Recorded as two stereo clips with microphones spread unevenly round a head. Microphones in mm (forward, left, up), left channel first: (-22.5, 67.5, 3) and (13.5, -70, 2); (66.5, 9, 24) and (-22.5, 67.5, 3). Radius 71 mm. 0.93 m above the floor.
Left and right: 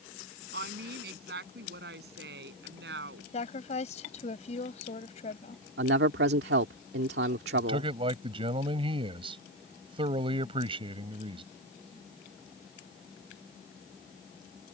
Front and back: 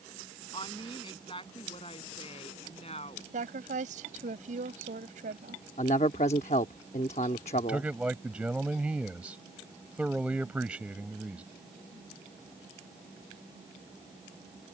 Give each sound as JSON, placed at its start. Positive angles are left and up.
{"t": 0.5, "sound": "a woman speaking", "azimuth_deg": -95}
{"t": 3.3, "sound": "a woman speaking", "azimuth_deg": 150}
{"t": 5.8, "sound": "a man speaking", "azimuth_deg": -80}
{"t": 7.5, "sound": "a man speaking", "azimuth_deg": -130}